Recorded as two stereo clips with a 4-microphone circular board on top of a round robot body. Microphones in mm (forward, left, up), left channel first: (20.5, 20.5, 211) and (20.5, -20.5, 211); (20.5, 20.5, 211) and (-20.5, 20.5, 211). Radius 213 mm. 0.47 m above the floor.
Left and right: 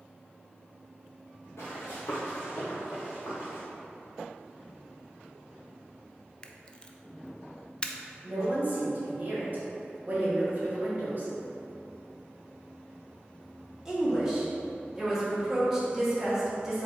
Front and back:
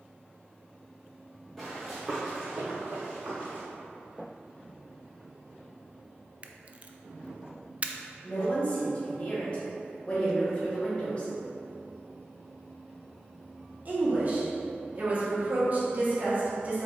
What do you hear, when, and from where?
1.6 s running footsteps: 85° left, 0.8 m; by 3.6 s 135° left, 1.9 m
6.4 s a camera shutter: 145° left, 0.6 m
8.2 s a woman speaking: 55° right, 1.9 m
13.8 s a woman speaking: 165° right, 1.6 m